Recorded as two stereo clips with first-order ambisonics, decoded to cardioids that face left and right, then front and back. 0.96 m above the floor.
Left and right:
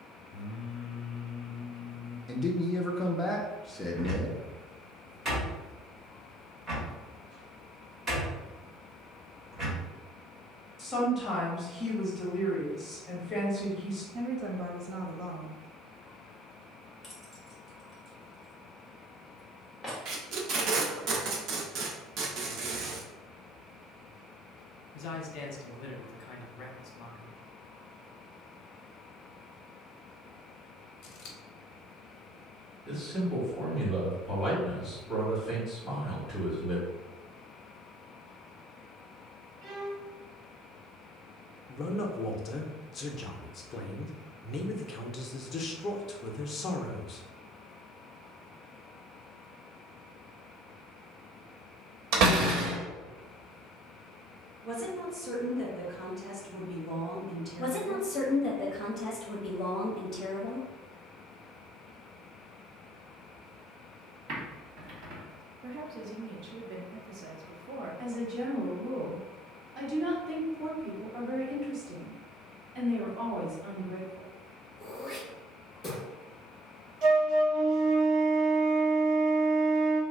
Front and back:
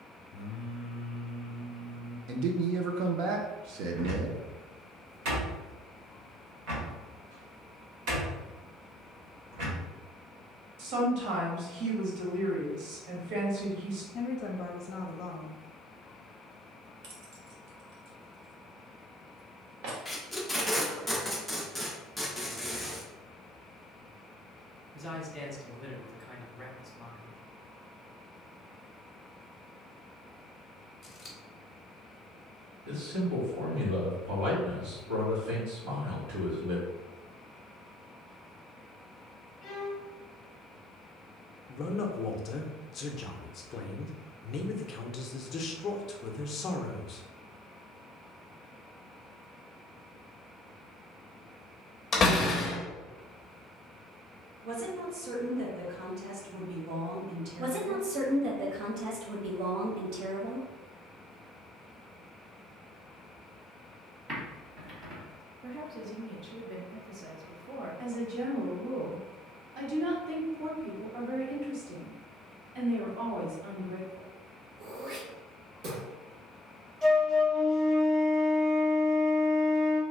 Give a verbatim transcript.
And didn't he ever come back? Said Ned. Sometimes he was delirious and fancied he... Henry Dunbar was not alone. His eyes danced and glittered with a kind of reckless mockery. This simple formula of politeness brought a faint smile to his lip. Run up, Walter, Sir John exclaimed. Maybe the Countess is distraught with her sorrows. Was it not certain that the contest would be long and terrible? Was it not certain that the contest would be long and terrible? Perhaps his union should have been emphasized before. As a general rule, I do not think poor people are very interesting, and they are always ungrateful.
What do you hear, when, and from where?
0.3 s singing: 50° left, 0.7 m
2.3 s a man speaking: 165° left, 0.6 m
4.0 s a cupboard door: 165° right, 1.3 m
10.8 s a woman speaking: 165° left, 1.3 m
14.1 s a woman speaking: 45° right, 0.7 m
17.0 s keys jangling: 170° left, 1.0 m
20.1 s tape being pulled: 95° right, 0.6 m
24.9 s a man speaking: 85° left, 0.7 m
31.0 s scissors: 75° left, 0.6 m
32.9 s a man speaking: 170° left, 2.0 m
39.6 s a violin: 60° right, 0.9 m
41.7 s a man speaking: 40° left, 0.5 m
52.1 s a door slam: 70° right, 0.8 m
54.6 s a woman speaking: 175° right, 1.2 m
57.6 s a woman speaking: 150° left, 1.0 m
64.3 s typing on a keyboard: 120° right, 1.3 m
65.6 s a woman speaking: 120° right, 0.8 m
68.0 s a woman speaking: 160° right, 1.6 m
74.8 s throat clearing: 165° left, 1.2 m
77.0 s a flute: 120° right, 1.0 m